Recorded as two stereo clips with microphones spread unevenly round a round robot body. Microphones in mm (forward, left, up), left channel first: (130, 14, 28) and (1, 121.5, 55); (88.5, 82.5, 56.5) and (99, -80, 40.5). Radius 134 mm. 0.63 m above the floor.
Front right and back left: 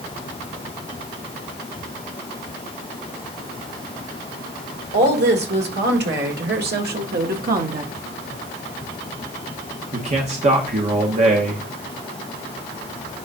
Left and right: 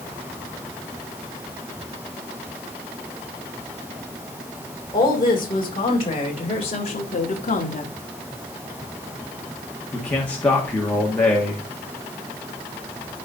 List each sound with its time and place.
4.9 s a woman speaking: 165° left, 2.5 m; by 7.9 s 125° left, 1.5 m
9.9 s a man speaking: 175° left, 1.4 m